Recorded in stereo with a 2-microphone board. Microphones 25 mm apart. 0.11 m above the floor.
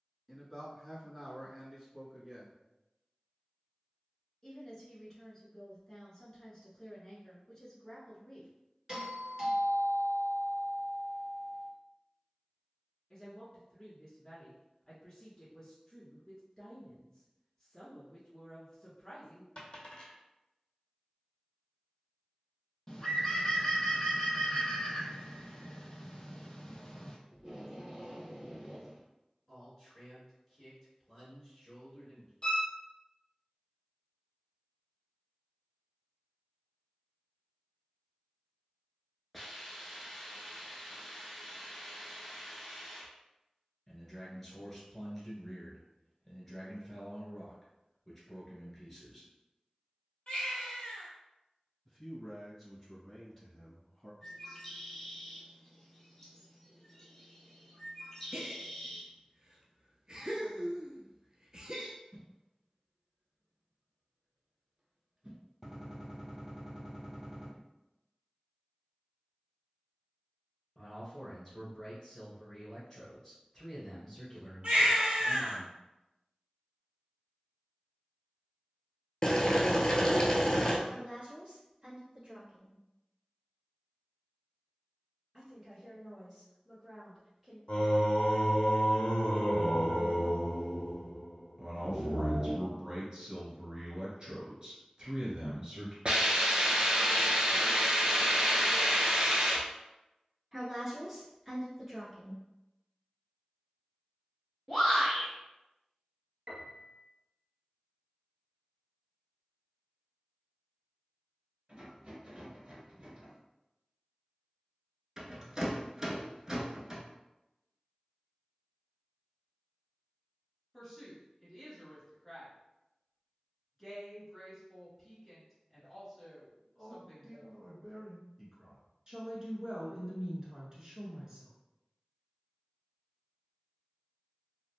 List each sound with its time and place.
0.3 s a man speaking: 10° right (ahead or behind), 1.0 m
4.4 s a woman speaking: 20° left (ahead or behind), 1.2 m
8.9 s a doorbell: 25° right (ahead or behind), 1.6 m
13.1 s a woman speaking: 5° left (ahead or behind), 1.1 m
19.6 s a dropped coin: 45° left (ahead or behind), 0.9 m
22.9 s a bird: 25° left (ahead or behind), 0.6 m
27.3 s tape being pulled: 30° right (ahead or behind), 1.4 m
29.5 s a man speaking: 20° left (ahead or behind), 1.8 m
32.4 s a violin: 30° left (ahead or behind), 0.5 m
39.3 s a hiss: centre (ahead or behind), 0.8 m
43.9 s a man speaking: 10° left (ahead or behind), 1.3 m
50.3 s a baby crying: 40° left (ahead or behind), 1.1 m
51.9 s a man speaking: 10° left (ahead or behind), 1.8 m
54.2 s a bird: 10° left (ahead or behind), 1.1 m
58.3 s a gasp: 30° right (ahead or behind), 0.6 m
62.1 s a whoosh: 30° right (ahead or behind), 1.0 m
65.6 s a gunshot: 5° right (ahead or behind), 1.1 m
70.8 s a man speaking: 5° left (ahead or behind), 1.3 m
74.6 s a baby crying: 50° right (ahead or behind), 1.5 m
79.2 s boiling: 30° left (ahead or behind), 0.5 m
80.9 s a woman speaking: 40° right (ahead or behind), 1.8 m
85.3 s a woman speaking: 5° right (ahead or behind), 1.8 m
87.7 s singing: 50° left (ahead or behind), 0.9 m
91.6 s a man speaking: 35° right (ahead or behind), 1.3 m
96.0 s a hiss: 40° right (ahead or behind), 0.7 m
100.5 s a woman speaking: 5° right (ahead or behind), 1.2 m
104.7 s a shout: 10° right (ahead or behind), 1.6 m
106.5 s a piano: 25° right (ahead or behind), 0.9 m
111.7 s a rattle: 40° right (ahead or behind), 1.5 m
115.2 s a rattle: 25° right (ahead or behind), 0.6 m
120.7 s a woman speaking: 5° left (ahead or behind), 1.6 m
126.8 s a man speaking: 5° left (ahead or behind), 1.2 m
129.1 s a woman speaking: 25° right (ahead or behind), 1.2 m